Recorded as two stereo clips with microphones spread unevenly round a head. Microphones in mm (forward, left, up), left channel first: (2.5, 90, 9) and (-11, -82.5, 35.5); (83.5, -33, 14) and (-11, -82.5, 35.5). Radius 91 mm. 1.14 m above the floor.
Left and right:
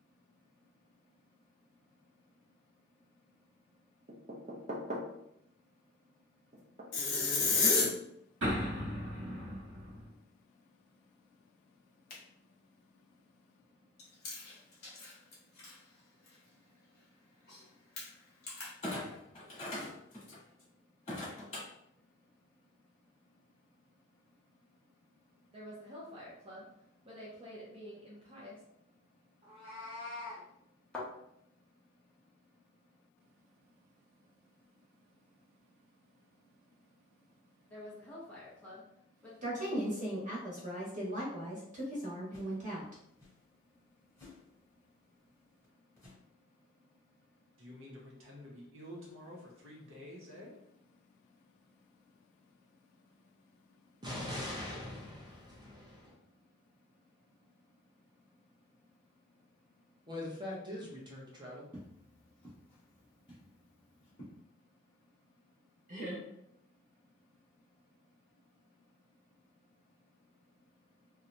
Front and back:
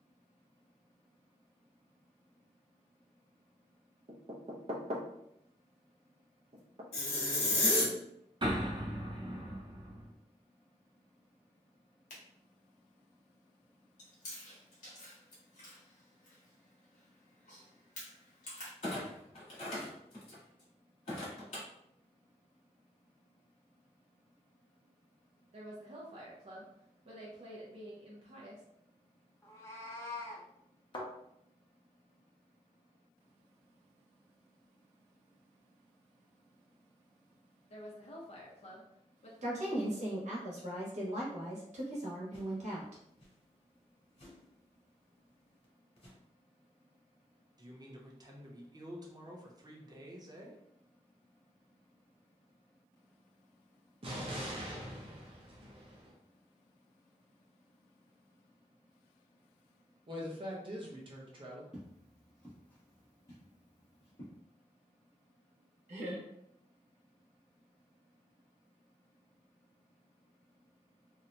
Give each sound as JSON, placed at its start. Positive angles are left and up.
{"t": 4.1, "sound": "knocking", "azimuth_deg": -140, "distance_m": 0.5}
{"t": 6.9, "sound": "a zipper", "azimuth_deg": 70, "distance_m": 1.2}
{"t": 8.4, "sound": "an explosion", "azimuth_deg": -110, "distance_m": 1.4}
{"t": 12.1, "sound": "a finger snap", "azimuth_deg": 40, "distance_m": 0.8}
{"t": 14.0, "sound": "chewing", "azimuth_deg": 50, "distance_m": 1.2}
{"t": 18.8, "sound": "a clunk", "azimuth_deg": 25, "distance_m": 1.5}
{"t": 25.5, "sound": "a woman speaking", "azimuth_deg": -150, "distance_m": 0.5}
{"t": 29.4, "sound": "a cat meowing", "azimuth_deg": -40, "distance_m": 0.8}
{"t": 30.9, "sound": "a thud", "azimuth_deg": -10, "distance_m": 0.7}
{"t": 37.7, "sound": "a woman speaking", "azimuth_deg": 5, "distance_m": 0.7}
{"t": 39.4, "sound": "a woman speaking", "azimuth_deg": -145, "distance_m": 1.1}
{"t": 42.3, "sound": "a whoosh", "azimuth_deg": 5, "distance_m": 1.6}
{"t": 47.6, "sound": "a man speaking", "azimuth_deg": -95, "distance_m": 0.9}
{"t": 54.0, "sound": "an explosion", "azimuth_deg": -160, "distance_m": 0.7}
{"t": 60.1, "sound": "a man speaking", "azimuth_deg": -155, "distance_m": 0.7}
{"t": 61.7, "sound": "footsteps", "azimuth_deg": -125, "distance_m": 1.2}
{"t": 65.9, "sound": "laughter", "azimuth_deg": -145, "distance_m": 1.0}